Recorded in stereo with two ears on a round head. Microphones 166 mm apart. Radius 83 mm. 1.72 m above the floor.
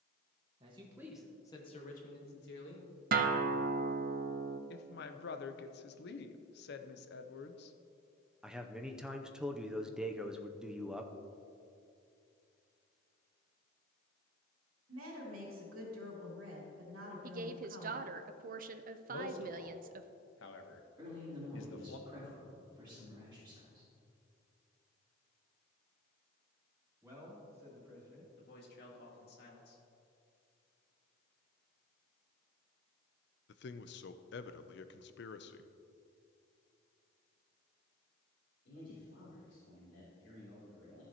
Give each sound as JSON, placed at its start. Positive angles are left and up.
{"t": 0.6, "sound": "a man speaking", "side_deg": -30, "distance_m": 1.6}
{"t": 3.1, "sound": "a guitar", "side_deg": -50, "distance_m": 0.5}
{"t": 4.7, "sound": "a woman speaking", "side_deg": 60, "distance_m": 0.7}
{"t": 8.4, "sound": "a man speaking", "side_deg": -5, "distance_m": 0.7}
{"t": 14.9, "sound": "a woman speaking", "side_deg": -85, "distance_m": 3.0}
{"t": 17.2, "sound": "a woman speaking", "side_deg": -45, "distance_m": 0.5}
{"t": 19.1, "sound": "a man speaking", "side_deg": 70, "distance_m": 1.1}
{"t": 21.0, "sound": "a man speaking", "side_deg": -15, "distance_m": 3.5}
{"t": 27.0, "sound": "a man speaking", "side_deg": -10, "distance_m": 2.5}
{"t": 28.4, "sound": "a man speaking", "side_deg": 60, "distance_m": 2.0}
{"t": 33.5, "sound": "a man speaking", "side_deg": 60, "distance_m": 0.5}
{"t": 38.6, "sound": "a man speaking", "side_deg": 70, "distance_m": 3.0}